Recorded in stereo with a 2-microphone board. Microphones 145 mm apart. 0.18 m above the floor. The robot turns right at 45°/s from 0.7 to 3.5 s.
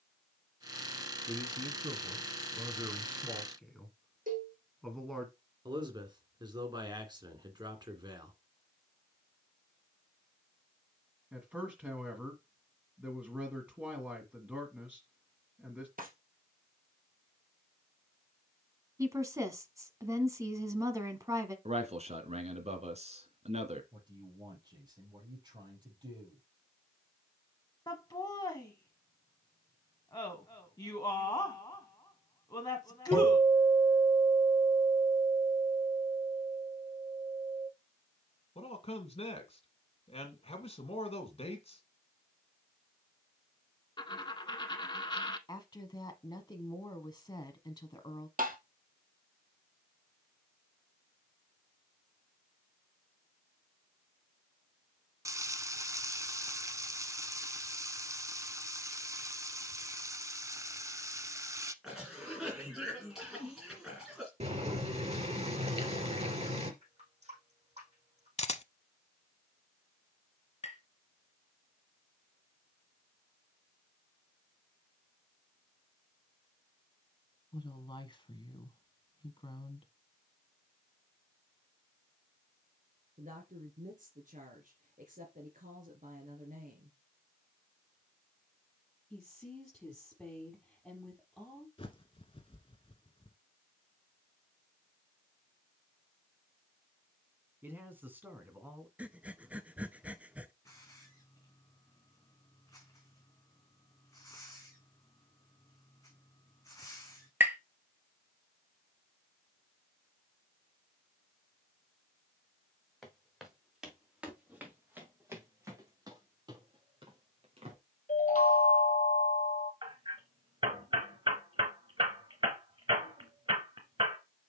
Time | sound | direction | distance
1.3 | a man speaking | 100° right | 1.5 m
4.3 | a cowbell | 70° right (ahead or behind) | 3 m
5.7 | a man speaking | 30° right (ahead or behind) | 2 m
11.3 | a man speaking | 10° right (ahead or behind) | 1.6 m
16.0 | a drawer | 70° right (ahead or behind) | 3 m
19.0 | a woman speaking | 25° right (ahead or behind) | 1.3 m
21.6 | a man speaking | 50° right (ahead or behind) | 1.8 m
23.9 | a man speaking | 30° right (ahead or behind) | 4.5 m
27.9 | laughter | 25° left (ahead or behind) | 1.1 m
33.1 | a guitar | 50° right (ahead or behind) | 4.5 m
38.5 | a man speaking | 45° left (ahead or behind) | 2 m
44.0 | a dropped coin | 30° left (ahead or behind) | 0.7 m
45.5 | a woman speaking | 30° left (ahead or behind) | 1.2 m
48.4 | tapping | 75° right (ahead or behind) | 1.5 m
55.2 | frying | 20° right (ahead or behind) | 0.5 m
61.8 | a cough | 5° right (ahead or behind) | 2.5 m
64.4 | boiling | 45° right (ahead or behind) | 2.5 m
66.8 | a running tap | 45° right (ahead or behind) | 5 m
68.4 | a camera shutter | 50° left (ahead or behind) | 0.5 m
70.6 | tapping | 50° left (ahead or behind) | 2.0 m
77.5 | a woman speaking | 35° left (ahead or behind) | 1.1 m
83.2 | a woman speaking | 65° right (ahead or behind) | 2.5 m
89.1 | a woman speaking | 5° left (ahead or behind) | 4.5 m
91.8 | a bird | 40° left (ahead or behind) | 1.0 m
97.6 | a man speaking | 15° right (ahead or behind) | 2 m
99.0 | breathing | 10° right (ahead or behind) | 0.6 m
100.7 | a hiss | 20° left (ahead or behind) | 3 m
107.4 | tapping | 15° right (ahead or behind) | 1.1 m
113.0 | footsteps | centre (ahead or behind) | 4.5 m
118.1 | a chime | 70° left (ahead or behind) | 1.1 m
119.8 | hammering | 35° right (ahead or behind) | 2.5 m